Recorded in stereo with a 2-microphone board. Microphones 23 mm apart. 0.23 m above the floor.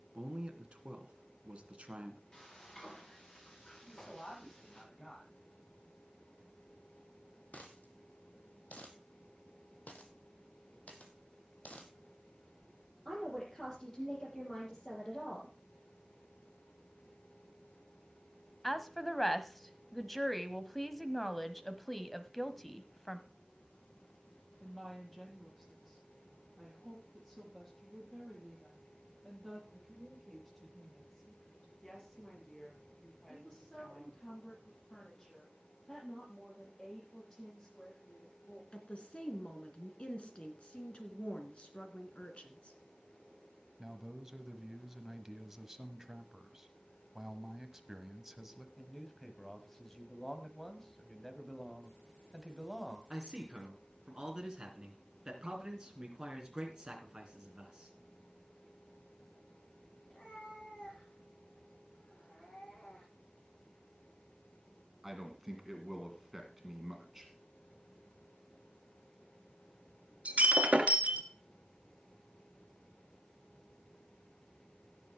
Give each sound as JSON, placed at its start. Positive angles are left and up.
{"t": 0.1, "sound": "a man speaking", "side_deg": -50, "distance_m": 2.0}
{"t": 2.3, "sound": "frying", "side_deg": 40, "distance_m": 6.5}
{"t": 3.8, "sound": "a man speaking", "side_deg": 15, "distance_m": 7.5}
{"t": 7.5, "sound": "a dropped coin", "side_deg": 80, "distance_m": 2.0}
{"t": 13.1, "sound": "a woman speaking", "side_deg": 20, "distance_m": 4.5}
{"t": 18.6, "sound": "a woman speaking", "side_deg": 10, "distance_m": 1.1}
{"t": 24.6, "sound": "a woman speaking", "side_deg": 0, "distance_m": 6.0}
{"t": 29.7, "sound": "a woman speaking", "side_deg": 5, "distance_m": 5.0}
{"t": 31.8, "sound": "a woman speaking", "side_deg": 30, "distance_m": 6.0}
{"t": 33.3, "sound": "a woman speaking", "side_deg": 30, "distance_m": 10.0}
{"t": 38.7, "sound": "a woman speaking", "side_deg": 50, "distance_m": 2.5}
{"t": 43.8, "sound": "a man speaking", "side_deg": -20, "distance_m": 1.2}
{"t": 48.8, "sound": "a man speaking", "side_deg": 15, "distance_m": 1.5}
{"t": 53.1, "sound": "a man speaking", "side_deg": -30, "distance_m": 3.5}
{"t": 60.1, "sound": "a cat meowing", "side_deg": 65, "distance_m": 5.5}
{"t": 65.0, "sound": "a man speaking", "side_deg": -15, "distance_m": 2.0}
{"t": 70.2, "sound": "breaking glass", "side_deg": -65, "distance_m": 1.8}